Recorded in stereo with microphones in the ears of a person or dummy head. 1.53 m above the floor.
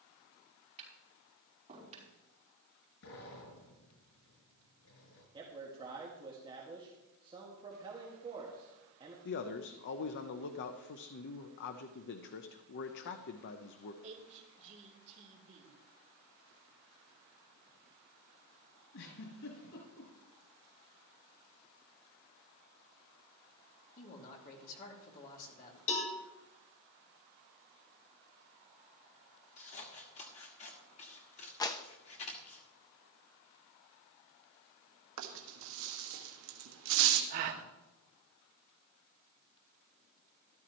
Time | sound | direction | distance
0.8 | tapping | 40° right (ahead or behind) | 5 m
3.0 | a sliding door | 75° left (ahead or behind) | 5.5 m
5.3 | a man speaking | 30° right (ahead or behind) | 2.0 m
9.2 | a man speaking | 60° left (ahead or behind) | 0.8 m
14.0 | a woman speaking | 40° right (ahead or behind) | 3 m
18.9 | a giggle | 70° left (ahead or behind) | 4 m
24.0 | a man speaking | 45° left (ahead or behind) | 3 m
25.9 | a cowbell | 35° left (ahead or behind) | 2.5 m
29.6 | scissors | 30° left (ahead or behind) | 1.3 m
31.6 | a clap | 20° left (ahead or behind) | 0.7 m
35.2 | a rattle | 65° right (ahead or behind) | 1.5 m
37.3 | a gasp | 45° right (ahead or behind) | 0.9 m